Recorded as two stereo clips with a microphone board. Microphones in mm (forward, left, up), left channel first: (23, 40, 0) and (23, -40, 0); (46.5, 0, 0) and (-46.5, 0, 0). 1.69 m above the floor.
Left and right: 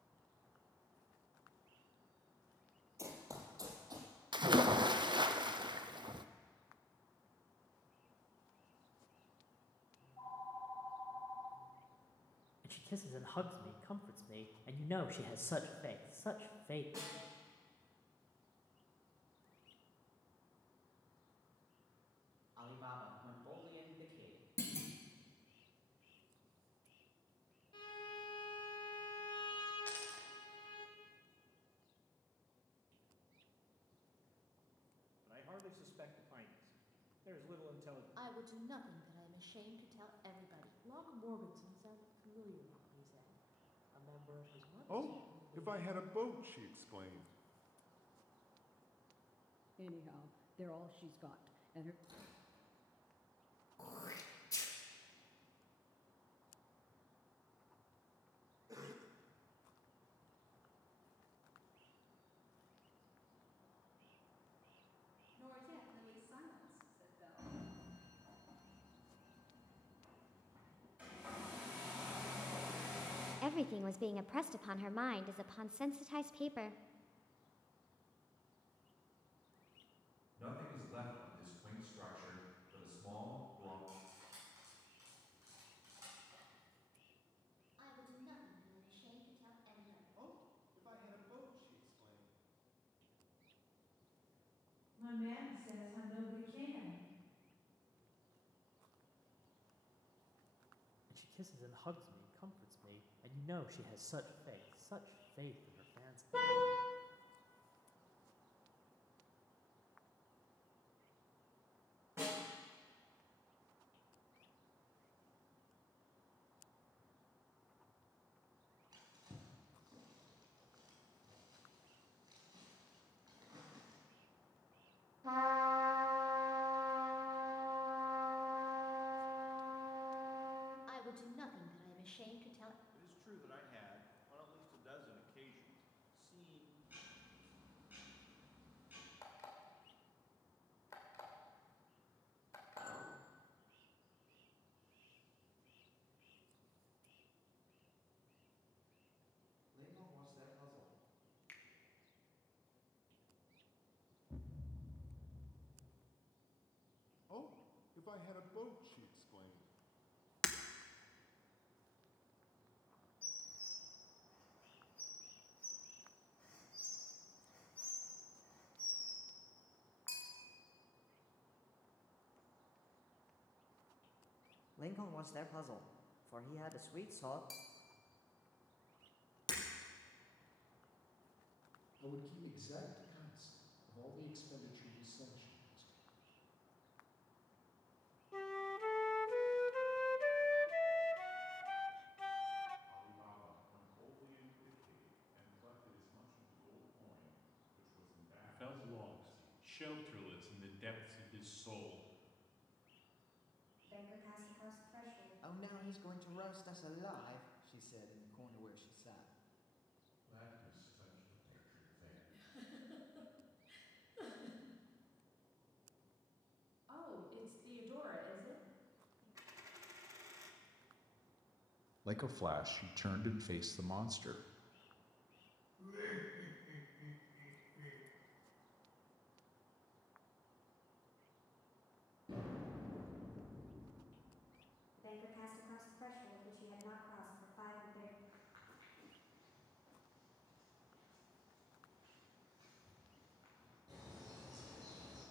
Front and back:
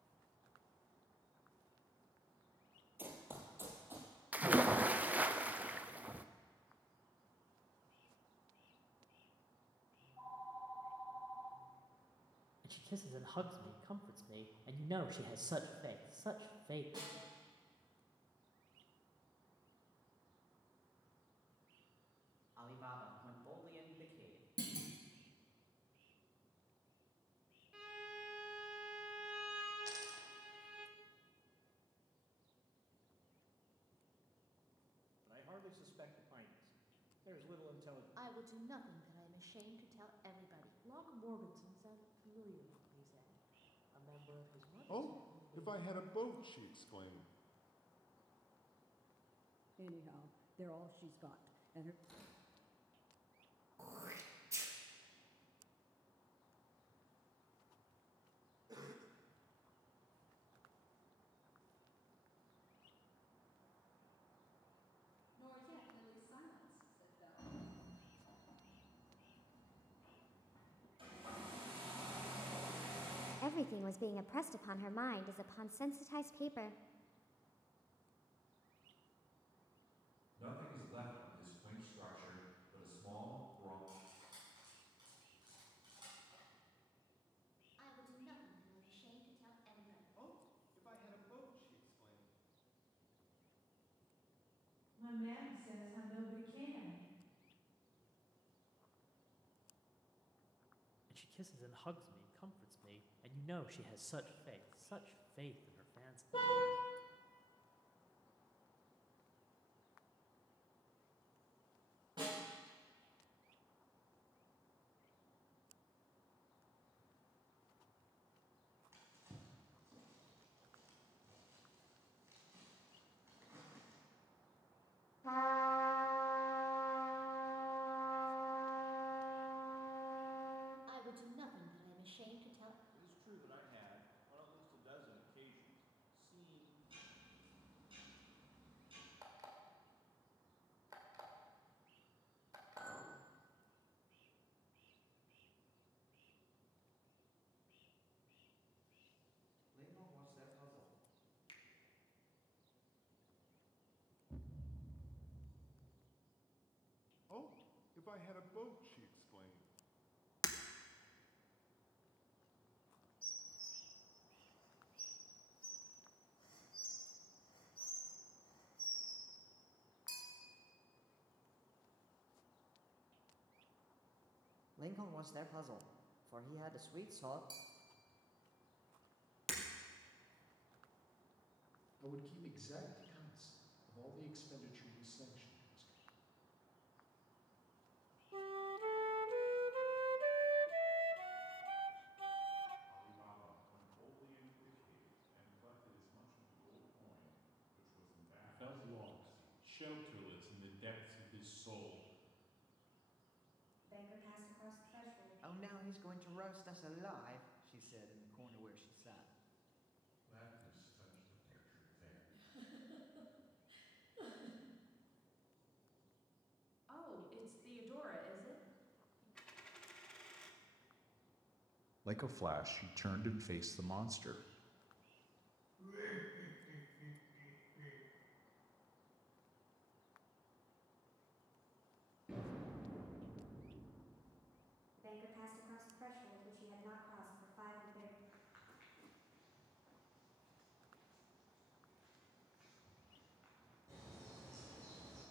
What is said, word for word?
And she kisses and hugs me, comforts me, and you know she has such faith, such faith. Alibaba went boldly into the cave. But I hardly suspect the Pines. There is little intelligence. I will do nothing that I am ashamed to tell everybody. Locke Morganson sounded familiar, he said. A member of his mother's Oh, if I had a boat, she exclaimed. Anyhow, they're all she's got. And her... Nor yet Lily's silence, said Belle. Everything was being impressed upon her mind as upon sensitized paper. Nothing is left of this quaint structure but a small rock. I will do nothing that I'm ashamed to tell anyone. Oh, if I had a boat, she exclaimed. My man says how nobody can. And she kisses and hugs me, comforts me, and you know she has such faith, such faith in her fancy. I will do nothing that I am ashamed to tell. It is true that I had, on at least a dozen occasions, seen. Lena watched that puzzle. Oh, if I had a boat, she exclaimed. Lincoln was their puzzle, for he had a sweet salt. I would keep exact accounts of all the expenditure he sanctioned. Alibaba went boldly into the cave and collected as much of the gold coin, which was in fact felt lost, shelterless in the depths of his soul. Beggar passed across the threshold. Oh, now he's going to roast us alive, she said in the corner where she sat. Gladness touched the picture there. Oh, it's Theodora, is it? Like a flash, she turned and faced the monster. Banker passed across the threshold, which he had not crossed for five and thirty.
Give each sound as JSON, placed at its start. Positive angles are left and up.
{"t": 3.0, "sound": "running footsteps", "azimuth_deg": -120, "distance_m": 2.5}
{"t": 4.3, "sound": "a splash", "azimuth_deg": -110, "distance_m": 0.6}
{"t": 10.0, "sound": "a phone ringing", "azimuth_deg": 125, "distance_m": 5.0}
{"t": 12.6, "sound": "a man speaking", "azimuth_deg": 145, "distance_m": 1.3}
{"t": 16.9, "sound": "a snare drum", "azimuth_deg": -140, "distance_m": 7.5}
{"t": 22.6, "sound": "a man speaking", "azimuth_deg": -115, "distance_m": 3.0}
{"t": 24.6, "sound": "a clunk", "azimuth_deg": 145, "distance_m": 2.5}
{"t": 27.7, "sound": "a violin", "azimuth_deg": 100, "distance_m": 1.5}
{"t": 29.9, "sound": "a dropped coin", "azimuth_deg": 150, "distance_m": 1.8}
{"t": 35.3, "sound": "a man speaking", "azimuth_deg": -140, "distance_m": 1.7}
{"t": 38.2, "sound": "a woman speaking", "azimuth_deg": -125, "distance_m": 1.0}
{"t": 40.8, "sound": "a woman speaking", "azimuth_deg": -130, "distance_m": 1.5}
{"t": 44.9, "sound": "a man speaking", "azimuth_deg": -30, "distance_m": 1.1}
{"t": 49.8, "sound": "a woman speaking", "azimuth_deg": -150, "distance_m": 0.6}
{"t": 52.0, "sound": "tearing paper", "azimuth_deg": -85, "distance_m": 5.0}
{"t": 53.8, "sound": "throat clearing", "azimuth_deg": 125, "distance_m": 1.6}
{"t": 58.7, "sound": "a cough", "azimuth_deg": -135, "distance_m": 1.3}
{"t": 65.4, "sound": "a woman speaking", "azimuth_deg": -35, "distance_m": 4.5}
{"t": 67.4, "sound": "a sliding door", "azimuth_deg": -45, "distance_m": 2.5}
{"t": 71.0, "sound": "a hair dryer", "azimuth_deg": -160, "distance_m": 7.5}
{"t": 73.4, "sound": "a woman speaking", "azimuth_deg": -20, "distance_m": 0.5}
{"t": 80.4, "sound": "a man speaking", "azimuth_deg": -160, "distance_m": 8.5}
{"t": 83.9, "sound": "cutlery clinking", "azimuth_deg": -140, "distance_m": 9.0}
{"t": 87.8, "sound": "a woman speaking", "azimuth_deg": -85, "distance_m": 4.5}
{"t": 90.2, "sound": "a man speaking", "azimuth_deg": -75, "distance_m": 4.0}
{"t": 95.0, "sound": "a woman speaking", "azimuth_deg": -145, "distance_m": 7.5}
{"t": 101.1, "sound": "a man speaking", "azimuth_deg": -90, "distance_m": 0.9}
{"t": 106.3, "sound": "a car horn", "azimuth_deg": -15, "distance_m": 4.5}
{"t": 112.2, "sound": "a snare drum", "azimuth_deg": -145, "distance_m": 9.0}
{"t": 118.9, "sound": "a drawer", "azimuth_deg": -120, "distance_m": 4.5}
{"t": 125.2, "sound": "a trumpet", "azimuth_deg": -55, "distance_m": 1.6}
{"t": 130.9, "sound": "a woman speaking", "azimuth_deg": 170, "distance_m": 1.7}
{"t": 132.9, "sound": "a man speaking", "azimuth_deg": 180, "distance_m": 2.5}
{"t": 136.8, "sound": "ticking", "azimuth_deg": -160, "distance_m": 9.5}
{"t": 139.2, "sound": "an alarm clock", "azimuth_deg": 135, "distance_m": 2.5}
{"t": 142.8, "sound": "a clink", "azimuth_deg": -75, "distance_m": 2.5}
{"t": 149.7, "sound": "a man speaking", "azimuth_deg": -110, "distance_m": 4.5}
{"t": 151.5, "sound": "a finger snap", "azimuth_deg": 20, "distance_m": 1.6}
{"t": 154.3, "sound": "a thud", "azimuth_deg": -100, "distance_m": 1.2}
{"t": 157.3, "sound": "a man speaking", "azimuth_deg": 75, "distance_m": 1.1}
{"t": 160.4, "sound": "breaking glass", "azimuth_deg": 10, "distance_m": 1.0}
{"t": 163.2, "sound": "dishes clattering", "azimuth_deg": 15, "distance_m": 3.5}
{"t": 170.1, "sound": "a bell", "azimuth_deg": 150, "distance_m": 4.5}
{"t": 174.8, "sound": "a man speaking", "azimuth_deg": 140, "distance_m": 1.1}
{"t": 177.5, "sound": "a bell", "azimuth_deg": 175, "distance_m": 2.5}
{"t": 179.5, "sound": "breaking glass", "azimuth_deg": 90, "distance_m": 3.5}
{"t": 182.0, "sound": "a man speaking", "azimuth_deg": 85, "distance_m": 3.5}
{"t": 188.3, "sound": "a flute", "azimuth_deg": 170, "distance_m": 0.5}
{"t": 192.9, "sound": "a man speaking", "azimuth_deg": -130, "distance_m": 8.5}
{"t": 198.4, "sound": "a man speaking", "azimuth_deg": -175, "distance_m": 2.5}
{"t": 203.8, "sound": "a woman speaking", "azimuth_deg": -135, "distance_m": 5.5}
{"t": 205.4, "sound": "a man speaking", "azimuth_deg": 105, "distance_m": 1.4}
{"t": 210.3, "sound": "a man speaking", "azimuth_deg": -105, "distance_m": 8.0}
{"t": 212.3, "sound": "a giggle", "azimuth_deg": 180, "distance_m": 3.5}
{"t": 216.9, "sound": "a woman speaking", "azimuth_deg": -90, "distance_m": 3.5}
{"t": 219.3, "sound": "a dropped coin", "azimuth_deg": -75, "distance_m": 1.4}
{"t": 222.1, "sound": "a man speaking", "azimuth_deg": -130, "distance_m": 0.7}
{"t": 225.8, "sound": "laughter", "azimuth_deg": -125, "distance_m": 7.0}
{"t": 232.3, "sound": "an explosion", "azimuth_deg": -105, "distance_m": 9.0}
{"t": 235.0, "sound": "a woman speaking", "azimuth_deg": 125, "distance_m": 3.5}
{"t": 238.2, "sound": "footsteps", "azimuth_deg": -115, "distance_m": 8.0}
{"t": 243.9, "sound": "a bird", "azimuth_deg": -125, "distance_m": 8.5}